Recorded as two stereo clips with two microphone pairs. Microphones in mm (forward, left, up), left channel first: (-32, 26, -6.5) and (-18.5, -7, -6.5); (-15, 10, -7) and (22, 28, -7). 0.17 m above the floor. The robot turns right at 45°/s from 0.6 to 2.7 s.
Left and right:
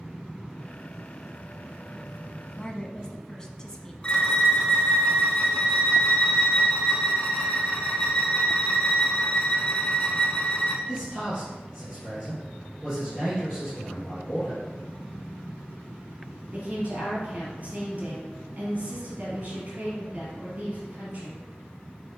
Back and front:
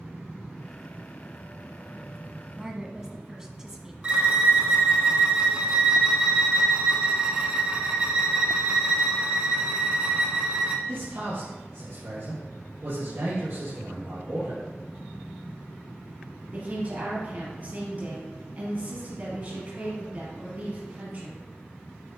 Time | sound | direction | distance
2.6 | a woman speaking | 80° left | 1.1 m
4.0 | a violin | 70° left | 1.1 m
10.9 | a man speaking | 10° left | 3 m
16.5 | a woman speaking | 20° right | 3.5 m